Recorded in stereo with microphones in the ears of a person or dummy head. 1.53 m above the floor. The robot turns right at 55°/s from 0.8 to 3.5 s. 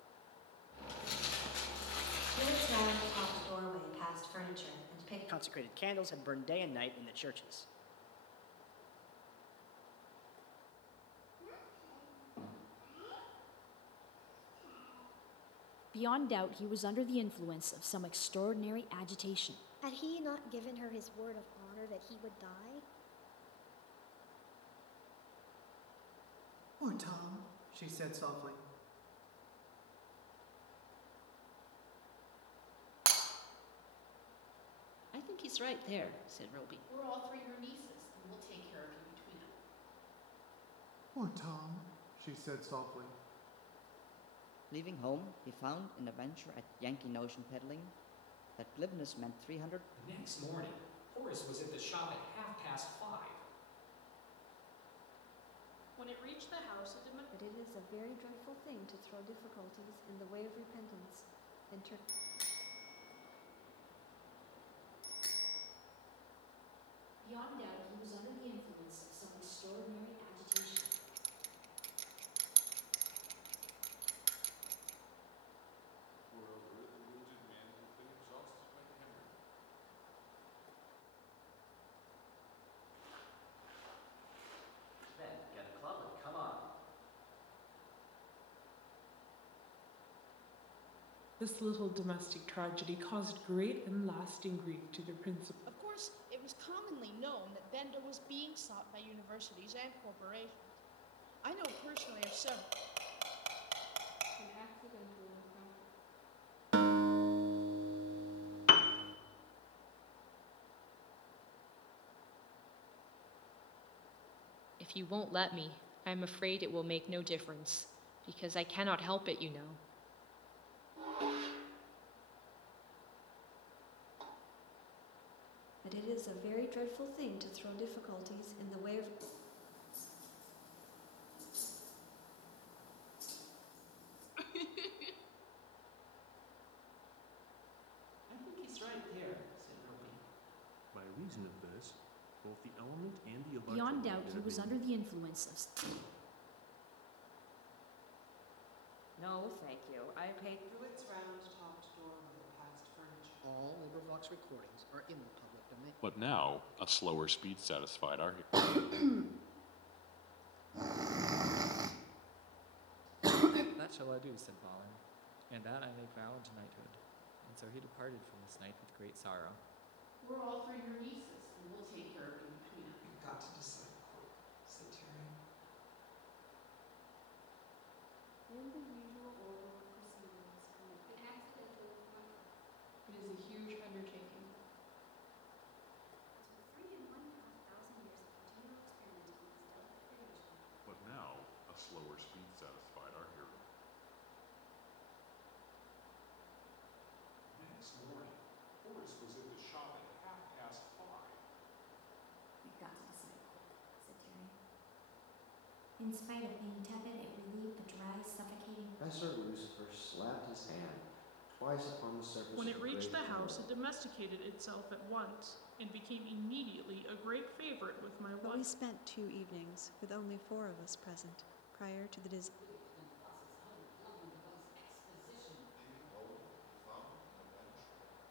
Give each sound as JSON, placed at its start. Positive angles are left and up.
{"t": 0.9, "sound": "crumpling", "azimuth_deg": 50, "distance_m": 8.0}
{"t": 2.4, "sound": "a woman speaking", "azimuth_deg": 115, "distance_m": 6.5}
{"t": 5.3, "sound": "a man speaking", "side_deg": 50, "distance_m": 0.8}
{"t": 11.4, "sound": "a child speaking", "side_deg": 45, "distance_m": 3.5}
{"t": 15.9, "sound": "a woman speaking", "side_deg": 30, "distance_m": 0.5}
{"t": 19.8, "sound": "a woman speaking", "side_deg": 40, "distance_m": 0.8}
{"t": 26.8, "sound": "a man speaking", "side_deg": -60, "distance_m": 2.5}
{"t": 33.1, "sound": "breaking glass", "side_deg": -40, "distance_m": 1.1}
{"t": 35.1, "sound": "a woman speaking", "side_deg": 45, "distance_m": 1.3}
{"t": 36.9, "sound": "a woman speaking", "side_deg": 55, "distance_m": 6.0}
{"t": 41.1, "sound": "a man speaking", "side_deg": -20, "distance_m": 1.0}
{"t": 44.7, "sound": "a man speaking", "side_deg": 50, "distance_m": 0.5}
{"t": 50.0, "sound": "a man speaking", "side_deg": 70, "distance_m": 5.5}
{"t": 56.0, "sound": "a woman speaking", "side_deg": 80, "distance_m": 3.5}
{"t": 57.3, "sound": "a woman speaking", "side_deg": 20, "distance_m": 1.5}
{"t": 62.1, "sound": "a bicycle bell", "side_deg": 30, "distance_m": 2.0}
{"t": 67.2, "sound": "a woman speaking", "side_deg": -35, "distance_m": 7.0}
{"t": 70.5, "sound": "a bell", "side_deg": -35, "distance_m": 1.1}
{"t": 76.3, "sound": "a man speaking", "side_deg": 40, "distance_m": 3.0}
{"t": 82.9, "sound": "footsteps", "side_deg": -15, "distance_m": 3.5}
{"t": 85.2, "sound": "a man speaking", "side_deg": 5, "distance_m": 8.5}
{"t": 91.4, "sound": "a woman speaking", "side_deg": -10, "distance_m": 1.5}
{"t": 95.7, "sound": "a woman speaking", "side_deg": -45, "distance_m": 1.0}
{"t": 101.6, "sound": "cutlery clinking", "side_deg": -45, "distance_m": 2.0}
{"t": 104.4, "sound": "a woman speaking", "side_deg": 10, "distance_m": 2.0}
{"t": 106.7, "sound": "a guitar", "side_deg": -70, "distance_m": 1.4}
{"t": 108.7, "sound": "a piano", "side_deg": 45, "distance_m": 0.9}
{"t": 114.8, "sound": "a woman speaking", "side_deg": -10, "distance_m": 0.7}
{"t": 121.0, "sound": "dishes clattering", "side_deg": -30, "distance_m": 1.0}
{"t": 125.8, "sound": "a woman speaking", "side_deg": 80, "distance_m": 2.5}
{"t": 129.2, "sound": "keys jangling", "side_deg": 35, "distance_m": 9.5}
{"t": 134.4, "sound": "laughter", "side_deg": 65, "distance_m": 1.5}
{"t": 138.3, "sound": "a woman speaking", "side_deg": -40, "distance_m": 4.0}
{"t": 140.9, "sound": "a man speaking", "side_deg": -60, "distance_m": 1.0}
{"t": 143.7, "sound": "a woman speaking", "side_deg": -80, "distance_m": 0.7}
{"t": 145.8, "sound": "a gunshot", "side_deg": -70, "distance_m": 1.7}
{"t": 149.2, "sound": "a woman speaking", "side_deg": 75, "distance_m": 1.6}
{"t": 150.7, "sound": "a woman speaking", "side_deg": -25, "distance_m": 4.0}
{"t": 153.4, "sound": "a man speaking", "side_deg": -70, "distance_m": 0.8}
{"t": 156.0, "sound": "a man speaking", "side_deg": 35, "distance_m": 0.6}
{"t": 158.5, "sound": "a cough", "side_deg": -20, "distance_m": 0.9}
{"t": 163.8, "sound": "a man speaking", "side_deg": -50, "distance_m": 0.6}
{"t": 170.2, "sound": "a woman speaking", "side_deg": -20, "distance_m": 4.0}
{"t": 173.0, "sound": "a woman speaking", "side_deg": 55, "distance_m": 8.5}
{"t": 178.5, "sound": "a woman speaking", "side_deg": 10, "distance_m": 3.0}
{"t": 181.1, "sound": "a woman speaking", "side_deg": -35, "distance_m": 4.5}
{"t": 183.1, "sound": "a woman speaking", "side_deg": 0, "distance_m": 4.5}
{"t": 186.4, "sound": "a woman speaking", "side_deg": -60, "distance_m": 3.5}
{"t": 190.9, "sound": "a man speaking", "side_deg": 20, "distance_m": 1.3}
{"t": 197.5, "sound": "a man speaking", "side_deg": 25, "distance_m": 4.5}
{"t": 202.6, "sound": "a woman speaking", "side_deg": 15, "distance_m": 2.0}
{"t": 206.0, "sound": "a woman speaking", "side_deg": -45, "distance_m": 3.5}
{"t": 209.0, "sound": "a man speaking", "side_deg": 70, "distance_m": 1.9}
{"t": 212.6, "sound": "a woman speaking", "side_deg": -85, "distance_m": 1.6}
{"t": 218.4, "sound": "a woman speaking", "side_deg": 70, "distance_m": 0.7}
{"t": 222.6, "sound": "a man speaking", "side_deg": 35, "distance_m": 5.0}
{"t": 225.7, "sound": "a man speaking", "side_deg": 40, "distance_m": 7.5}